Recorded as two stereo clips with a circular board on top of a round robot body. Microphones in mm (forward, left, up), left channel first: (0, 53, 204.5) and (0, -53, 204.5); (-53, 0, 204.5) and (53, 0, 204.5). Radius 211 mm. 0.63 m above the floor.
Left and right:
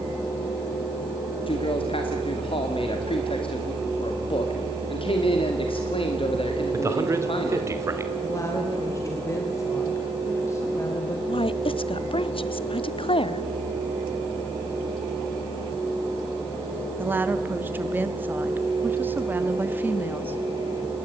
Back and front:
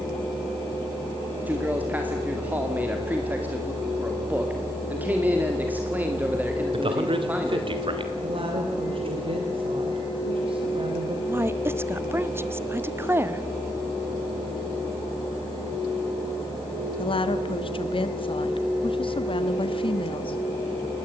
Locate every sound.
1.5 s a man speaking: 70° left, 2.5 m
6.7 s a man speaking: 30° right, 3 m
8.2 s a woman speaking: 30° left, 3 m
11.3 s a woman speaking: 65° left, 1.2 m
17.0 s a woman speaking: 160° right, 1.8 m